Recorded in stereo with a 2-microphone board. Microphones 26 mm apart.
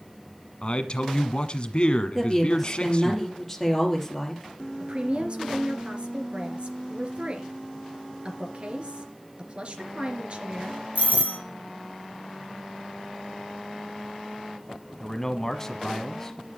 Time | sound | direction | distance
0.6 | a man speaking | 40° left (ahead or behind) | 1.4 m
2.1 | a woman speaking | 5° left (ahead or behind) | 4.5 m
4.8 | a woman speaking | 45° right (ahead or behind) | 3 m
10.9 | a doorbell | 65° right (ahead or behind) | 3.5 m
15.0 | a man speaking | 15° left (ahead or behind) | 1.5 m